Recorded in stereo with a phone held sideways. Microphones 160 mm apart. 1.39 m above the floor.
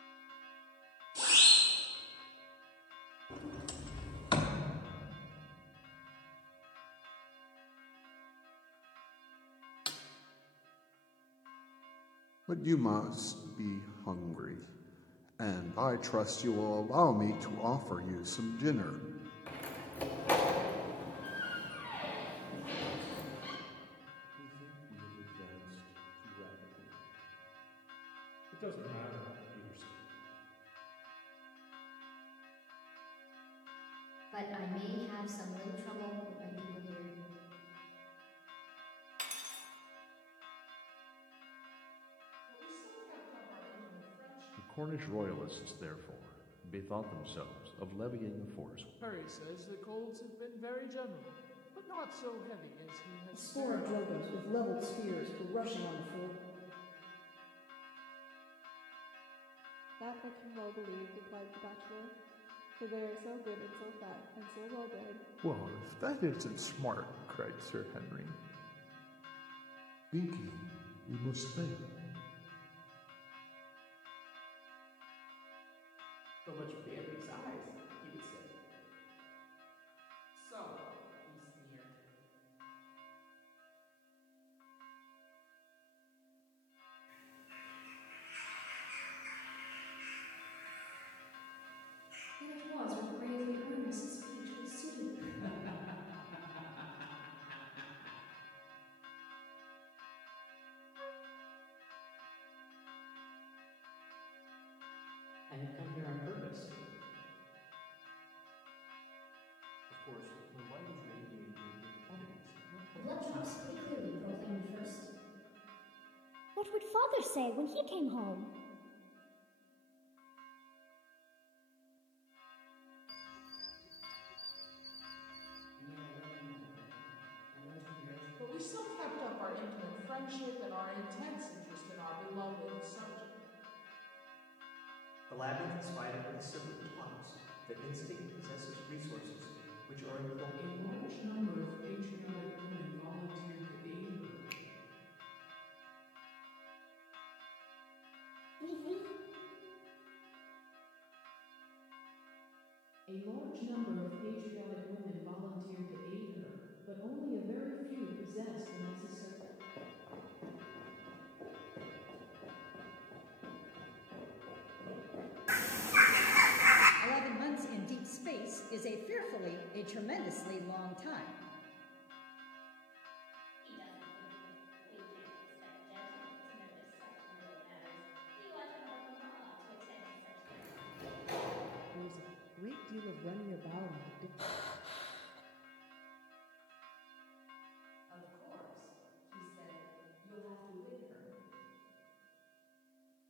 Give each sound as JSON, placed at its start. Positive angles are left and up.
{"t": 1.1, "sound": "a siren", "side_deg": -25, "distance_m": 7.5}
{"t": 3.3, "sound": "a sliding door", "side_deg": 30, "distance_m": 1.3}
{"t": 9.9, "sound": "a snare drum", "side_deg": 30, "distance_m": 0.8}
{"t": 12.5, "sound": "a man speaking", "side_deg": 20, "distance_m": 0.6}
{"t": 19.5, "sound": "a door slam", "side_deg": 10, "distance_m": 1.9}
{"t": 24.4, "sound": "a man speaking", "side_deg": -35, "distance_m": 1.6}
{"t": 28.5, "sound": "a man speaking", "side_deg": 55, "distance_m": 2.0}
{"t": 34.3, "sound": "a woman speaking", "side_deg": 0, "distance_m": 4.0}
{"t": 39.2, "sound": "cutlery clinking", "side_deg": -45, "distance_m": 1.1}
{"t": 42.5, "sound": "a woman speaking", "side_deg": -70, "distance_m": 3.5}
{"t": 44.6, "sound": "a man speaking", "side_deg": -10, "distance_m": 0.8}
{"t": 49.0, "sound": "a woman speaking", "side_deg": 20, "distance_m": 1.0}
{"t": 53.3, "sound": "a woman speaking", "side_deg": 60, "distance_m": 1.0}
{"t": 60.0, "sound": "a woman speaking", "side_deg": -30, "distance_m": 0.6}
{"t": 65.4, "sound": "a man speaking", "side_deg": -20, "distance_m": 0.7}
{"t": 70.1, "sound": "a man speaking", "side_deg": -15, "distance_m": 1.1}
{"t": 76.5, "sound": "a woman speaking", "side_deg": 5, "distance_m": 3.5}
{"t": 80.4, "sound": "a woman speaking", "side_deg": -20, "distance_m": 4.5}
{"t": 87.1, "sound": "a bird", "side_deg": -85, "distance_m": 4.5}
{"t": 92.4, "sound": "a woman speaking", "side_deg": -75, "distance_m": 3.5}
{"t": 95.2, "sound": "laughter", "side_deg": 70, "distance_m": 2.0}
{"t": 101.0, "sound": "a flute", "side_deg": -5, "distance_m": 0.8}
{"t": 105.5, "sound": "a man speaking", "side_deg": 10, "distance_m": 4.0}
{"t": 109.9, "sound": "a man speaking", "side_deg": -15, "distance_m": 1.9}
{"t": 113.0, "sound": "a woman speaking", "side_deg": -55, "distance_m": 6.5}
{"t": 116.6, "sound": "a woman speaking", "side_deg": -40, "distance_m": 0.6}
{"t": 123.1, "sound": "a squeak", "side_deg": -15, "distance_m": 0.5}
{"t": 125.8, "sound": "a woman speaking", "side_deg": -85, "distance_m": 6.0}
{"t": 128.4, "sound": "a woman speaking", "side_deg": -30, "distance_m": 2.5}
{"t": 135.3, "sound": "a man speaking", "side_deg": 15, "distance_m": 3.5}
{"t": 140.6, "sound": "a woman speaking", "side_deg": -65, "distance_m": 6.5}
{"t": 144.5, "sound": "a finger snap", "side_deg": -30, "distance_m": 0.9}
{"t": 148.6, "sound": "a child speaking", "side_deg": 35, "distance_m": 1.8}
{"t": 153.1, "sound": "a woman speaking", "side_deg": -45, "distance_m": 2.0}
{"t": 159.4, "sound": "footsteps", "side_deg": -15, "distance_m": 4.0}
{"t": 165.5, "sound": "a bird", "side_deg": -15, "distance_m": 0.9}
{"t": 167.0, "sound": "a woman speaking", "side_deg": 65, "distance_m": 0.9}
{"t": 173.6, "sound": "a woman speaking", "side_deg": -40, "distance_m": 6.0}
{"t": 180.4, "sound": "a door slam", "side_deg": -75, "distance_m": 6.5}
{"t": 181.9, "sound": "a woman speaking", "side_deg": -55, "distance_m": 0.7}
{"t": 184.4, "sound": "breathing", "side_deg": 35, "distance_m": 0.6}
{"t": 188.1, "sound": "a woman speaking", "side_deg": -20, "distance_m": 7.0}